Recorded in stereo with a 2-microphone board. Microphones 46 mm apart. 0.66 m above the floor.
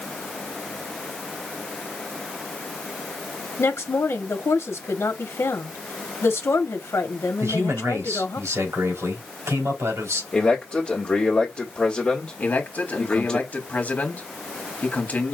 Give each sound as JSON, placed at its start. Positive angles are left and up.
{"t": 3.6, "sound": "a woman speaking", "side_deg": 65, "distance_m": 1.1}
{"t": 7.4, "sound": "a man speaking", "side_deg": -80, "distance_m": 3.0}
{"t": 10.3, "sound": "a man speaking", "side_deg": 20, "distance_m": 1.6}
{"t": 12.4, "sound": "a man speaking", "side_deg": 35, "distance_m": 1.8}